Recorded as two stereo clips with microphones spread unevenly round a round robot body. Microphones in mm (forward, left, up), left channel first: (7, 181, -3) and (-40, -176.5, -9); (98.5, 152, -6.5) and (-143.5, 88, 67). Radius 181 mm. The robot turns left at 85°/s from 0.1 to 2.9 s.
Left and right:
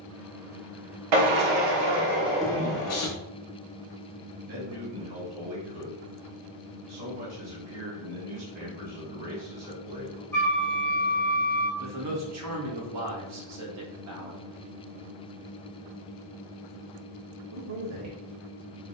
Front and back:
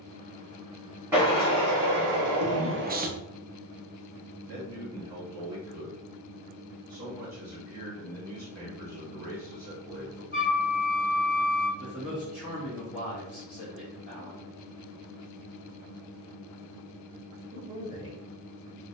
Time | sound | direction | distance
1.1 | a drill | 80° right | 0.6 m
4.5 | a man speaking | 75° right | 1.4 m
10.3 | a flute | straight ahead | 1.4 m
11.8 | a man speaking | 65° right | 0.7 m
17.5 | a man speaking | 80° right | 1.0 m